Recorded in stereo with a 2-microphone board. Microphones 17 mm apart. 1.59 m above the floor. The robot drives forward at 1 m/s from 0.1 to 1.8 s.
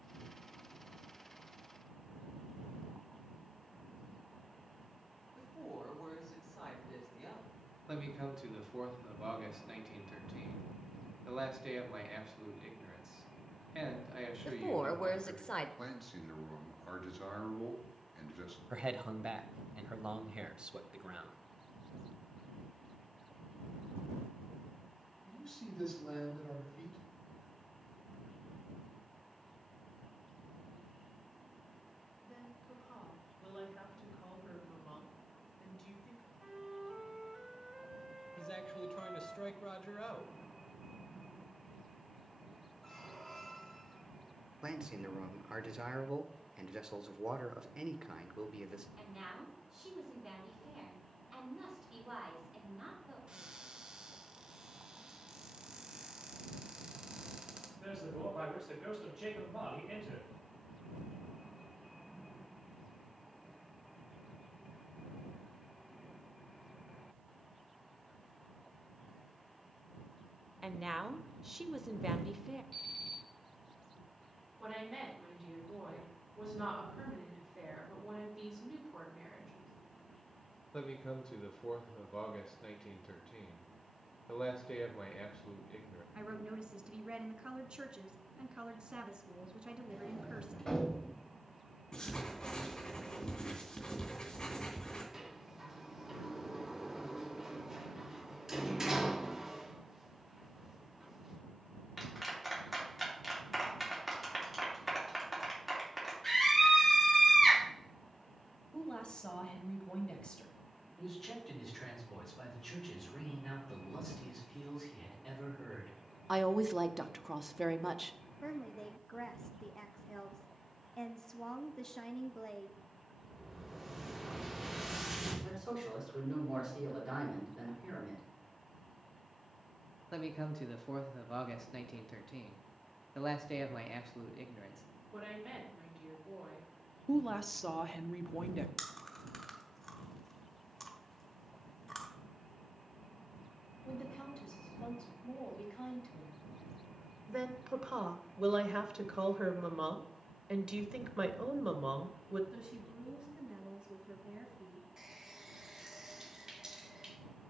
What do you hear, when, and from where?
5.3 s a woman speaking: 15° left (ahead or behind), 4 m
7.9 s a man speaking: 35° right (ahead or behind), 1.5 m
14.4 s a woman speaking: 65° left (ahead or behind), 0.7 m
15.8 s a man speaking: centre (ahead or behind), 1.3 m
18.7 s a man speaking: 75° right (ahead or behind), 0.7 m
25.2 s a man speaking: 35° left (ahead or behind), 4 m
32.2 s a woman speaking: 30° left (ahead or behind), 3 m
36.4 s a flute: 25° right (ahead or behind), 1.2 m
38.4 s a man speaking: 55° left (ahead or behind), 0.7 m
42.8 s a squeak: 25° left (ahead or behind), 4 m
44.6 s a man speaking: 50° right (ahead or behind), 0.7 m
49.0 s a woman speaking: 30° right (ahead or behind), 5 m
53.3 s a cupboard door: 70° right (ahead or behind), 1.1 m
57.8 s a man speaking: 30° right (ahead or behind), 2.5 m
70.6 s a woman speaking: 15° right (ahead or behind), 0.5 m
72.7 s an alarm clock: centre (ahead or behind), 4 m
74.6 s a woman speaking: 20° right (ahead or behind), 4.5 m
80.7 s a man speaking: 55° left (ahead or behind), 0.7 m
86.1 s a woman speaking: 70° right (ahead or behind), 1.0 m
89.9 s a sliding door: 30° left (ahead or behind), 3.5 m
91.9 s writing: 55° left (ahead or behind), 2.5 m
95.1 s a sliding door: 30° right (ahead or behind), 1.7 m
102.0 s a clap: 5° right (ahead or behind), 3 m
106.2 s a scream: 20° left (ahead or behind), 2.5 m
108.7 s a woman speaking: 75° left (ahead or behind), 1.6 m
111.0 s a man speaking: 15° left (ahead or behind), 5 m
116.3 s a woman speaking: 10° right (ahead or behind), 0.6 m
118.4 s a woman speaking: 30° left (ahead or behind), 0.6 m
123.2 s an explosion: 25° right (ahead or behind), 5 m
125.4 s a man speaking: 40° right (ahead or behind), 4.5 m
130.1 s a man speaking: 15° left (ahead or behind), 0.5 m
135.1 s a woman speaking: 40° right (ahead or behind), 3.5 m
137.1 s a woman speaking: 5° left (ahead or behind), 0.6 m
138.8 s chewing: 15° left (ahead or behind), 1.1 m
143.8 s a woman speaking: 75° left (ahead or behind), 2 m
147.3 s a woman speaking: 55° right (ahead or behind), 0.8 m
152.5 s a woman speaking: 85° right, 2.5 m
155.0 s a running tap: 45° right (ahead or behind), 2 m